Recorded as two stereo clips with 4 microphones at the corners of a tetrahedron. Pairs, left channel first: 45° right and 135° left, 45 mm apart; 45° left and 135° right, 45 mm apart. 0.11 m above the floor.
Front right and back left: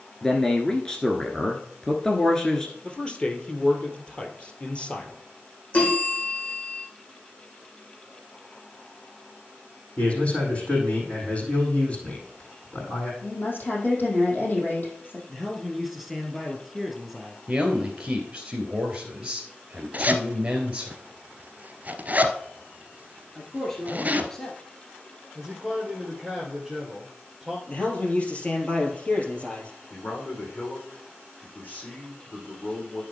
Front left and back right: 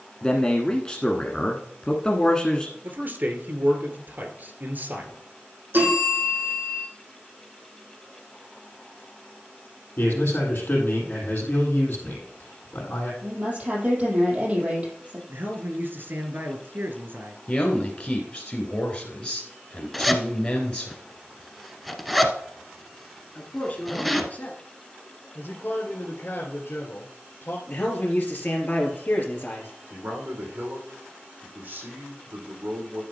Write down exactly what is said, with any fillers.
Then they reached the river, took the horses. The first day he worked at the types in silence. He has misunderstood me and has ill-used me, but I... They must have their dinner at any rate. The helpman used to stand by with tears in his eyes. He only keeps two horses and two men servants. Of course you are upset. As he climbed into the cab, the general talked... The helmsman used to stand by with tears in his eyes. He rounded a hillock to perceive that the road went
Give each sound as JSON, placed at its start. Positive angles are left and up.
{"t": 0.2, "sound": "a man speaking", "azimuth_deg": 10, "distance_m": 1.2}
{"t": 2.8, "sound": "a man speaking", "azimuth_deg": -100, "distance_m": 1.9}
{"t": 5.7, "sound": "a bell", "azimuth_deg": -95, "distance_m": 5.5}
{"t": 10.0, "sound": "a man speaking", "azimuth_deg": 20, "distance_m": 4.0}
{"t": 13.2, "sound": "a woman speaking", "azimuth_deg": -80, "distance_m": 4.5}
{"t": 15.3, "sound": "a man speaking", "azimuth_deg": -130, "distance_m": 2.0}
{"t": 17.5, "sound": "a man speaking", "azimuth_deg": 70, "distance_m": 1.6}
{"t": 19.9, "sound": "a zipper", "azimuth_deg": 130, "distance_m": 1.0}
{"t": 23.4, "sound": "a man speaking", "azimuth_deg": 30, "distance_m": 1.6}
{"t": 25.4, "sound": "a man speaking", "azimuth_deg": 55, "distance_m": 2.0}
{"t": 27.7, "sound": "a man speaking", "azimuth_deg": 10, "distance_m": 3.0}
{"t": 29.9, "sound": "a man speaking", "azimuth_deg": -90, "distance_m": 5.0}